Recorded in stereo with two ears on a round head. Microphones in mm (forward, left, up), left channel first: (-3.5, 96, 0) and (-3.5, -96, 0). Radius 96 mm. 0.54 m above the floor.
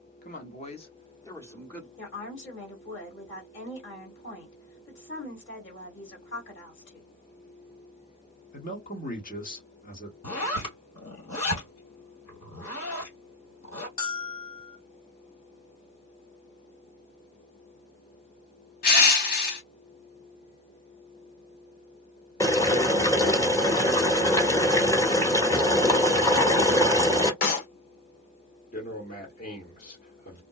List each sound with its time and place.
0.2 s a woman speaking: 40° left (ahead or behind), 1.0 m; by 1.9 s 5° left (ahead or behind), 1.2 m
2.0 s a woman speaking: 55° left (ahead or behind), 2 m
8.5 s a man speaking: 40° left (ahead or behind), 1.5 m
10.2 s a zipper: 75° left (ahead or behind), 1.9 m
14.0 s a bell: 20° left (ahead or behind), 0.7 m
18.8 s crushing: 50° left (ahead or behind), 1.3 m
22.4 s boiling: 15° left (ahead or behind), 1.2 m
27.4 s a clap: 45° left (ahead or behind), 1.1 m
28.7 s a man speaking: 40° left (ahead or behind), 1.5 m